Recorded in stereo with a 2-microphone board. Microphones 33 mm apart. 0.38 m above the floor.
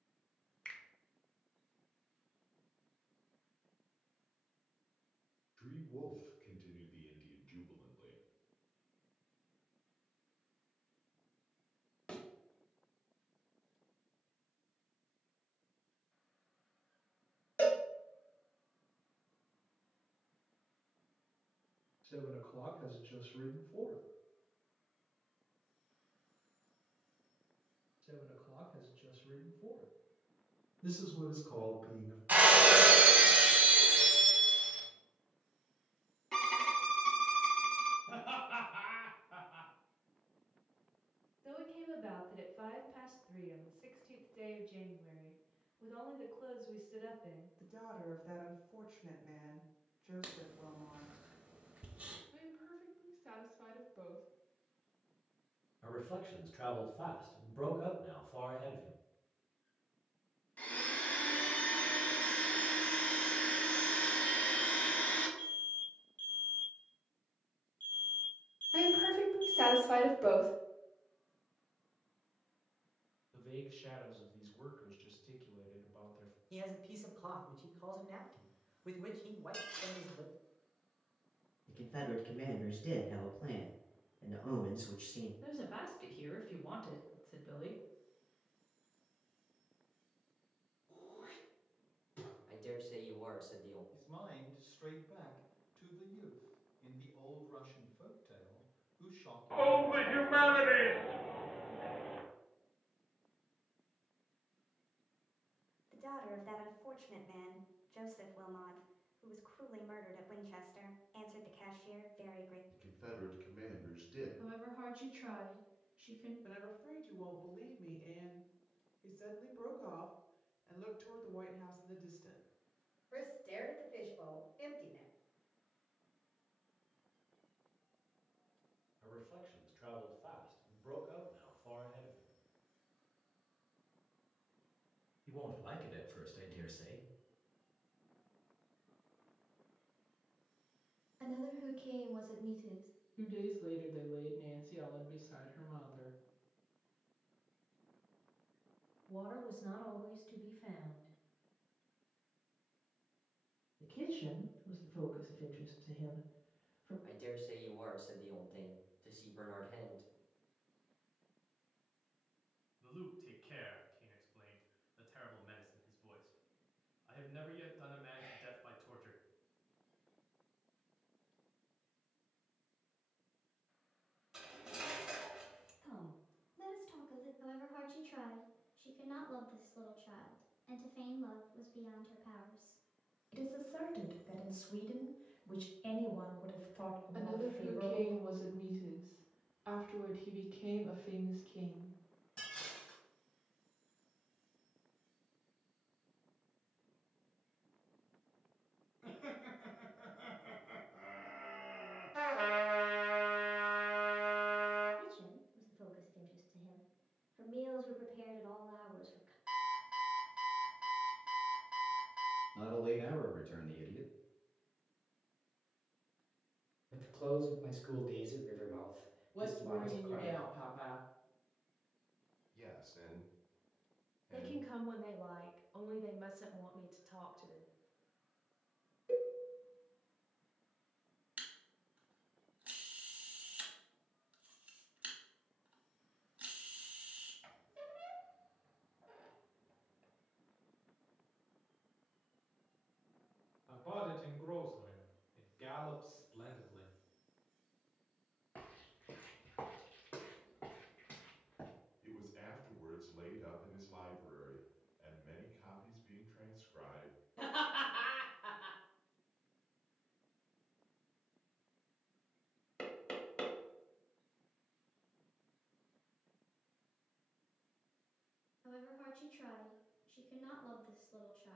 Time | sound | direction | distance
0.7 | a finger snap | 30° left (ahead or behind) | 0.7 m
5.6 | a man speaking | 35° left (ahead or behind) | 1.4 m
12.1 | a thud | 35° left (ahead or behind) | 0.6 m
17.6 | a cowbell | 80° left | 0.7 m
22.0 | a man speaking | 55° left (ahead or behind) | 2.0 m
28.0 | a man speaking | 40° right (ahead or behind) | 1.3 m
30.8 | a man speaking | 40° left (ahead or behind) | 2 m
32.3 | breaking glass | 65° right (ahead or behind) | 0.8 m
36.3 | a violin | 20° left (ahead or behind) | 0.6 m
38.1 | laughter | 15° left (ahead or behind) | 1.2 m
41.4 | a woman speaking | 30° right (ahead or behind) | 1.5 m
47.6 | a woman speaking | 20° right (ahead or behind) | 1.2 m
50.2 | writing | 45° right (ahead or behind) | 0.7 m
52.3 | a woman speaking | 15° right (ahead or behind) | 0.9 m
55.8 | a man speaking | 35° left (ahead or behind) | 1.9 m
60.6 | a blender | 60° left (ahead or behind) | 0.6 m
65.4 | an alarm | 55° left (ahead or behind) | 1.7 m
68.7 | a woman speaking | 10° left (ahead or behind) | 1.5 m
73.3 | a man speaking | 10° left (ahead or behind) | 1.3 m
76.5 | a man speaking | 5° right (ahead or behind) | 0.9 m
79.5 | dishes clattering | 35° left (ahead or behind) | 0.7 m
81.7 | a man speaking | 45° left (ahead or behind) | 2.0 m
85.4 | a woman speaking | 20° left (ahead or behind) | 0.8 m
90.9 | throat clearing | 60° left (ahead or behind) | 1.5 m
92.5 | a man speaking | 15° left (ahead or behind) | 1.1 m
93.9 | a man speaking | 50° left (ahead or behind) | 1.3 m
99.5 | a shout | 25° left (ahead or behind) | 1.8 m
105.9 | a woman speaking | 20° left (ahead or behind) | 1.1 m
112.7 | a man speaking | 15° right (ahead or behind) | 1.2 m
114.4 | a woman speaking | 25° right (ahead or behind) | 1.2 m
116.4 | a woman speaking | 35° left (ahead or behind) | 1.1 m
123.1 | a woman speaking | 45° left (ahead or behind) | 1.6 m
129.0 | a man speaking | 25° right (ahead or behind) | 1.4 m
135.3 | a man speaking | 35° left (ahead or behind) | 1.7 m
141.2 | a woman speaking | 30° right (ahead or behind) | 1.2 m
143.2 | a woman speaking | 60° left (ahead or behind) | 1.8 m
149.1 | a woman speaking | 60° left (ahead or behind) | 2.0 m
153.8 | a woman speaking | 60° left (ahead or behind) | 1.9 m
157.0 | a man speaking | 50° left (ahead or behind) | 1.9 m
162.8 | a man speaking | centre (ahead or behind) | 1.0 m
168.2 | whispering | 60° left (ahead or behind) | 1.8 m
174.3 | cutlery clinking | 20° right (ahead or behind) | 0.8 m
175.8 | a woman speaking | 50° left (ahead or behind) | 1.6 m
177.4 | a woman speaking | 45° left (ahead or behind) | 1.8 m
183.3 | a woman speaking | 45° left (ahead or behind) | 1.3 m
187.1 | a woman speaking | 30° right (ahead or behind) | 1.2 m
192.4 | dishes clattering | 35° left (ahead or behind) | 1.4 m
199.0 | laughter | 30° left (ahead or behind) | 1.9 m
202.1 | a trumpet | 15° right (ahead or behind) | 1.3 m
205.0 | a woman speaking | 20° right (ahead or behind) | 0.8 m
209.5 | an alarm clock | 35° right (ahead or behind) | 1.0 m
212.5 | a man speaking | 50° left (ahead or behind) | 1.9 m
216.9 | a man speaking | 25° right (ahead or behind) | 1.3 m
219.3 | a woman speaking | 60° left (ahead or behind) | 1.7 m
222.5 | a man speaking | 15° left (ahead or behind) | 1.1 m
224.3 | a woman speaking | 10° right (ahead or behind) | 0.8 m
229.1 | a cowbell | 55° right (ahead or behind) | 1.0 m
231.4 | a camera shutter | 50° right (ahead or behind) | 0.8 m
237.4 | a squeak | 40° right (ahead or behind) | 0.8 m
243.7 | a man speaking | 30° left (ahead or behind) | 1.0 m
248.6 | footsteps | 55° left (ahead or behind) | 1.2 m
252.0 | a man speaking | centre (ahead or behind) | 1.5 m
257.4 | laughter | 35° left (ahead or behind) | 1.2 m
262.8 | knocking | 35° left (ahead or behind) | 0.9 m
268.6 | a woman speaking | 45° left (ahead or behind) | 1.6 m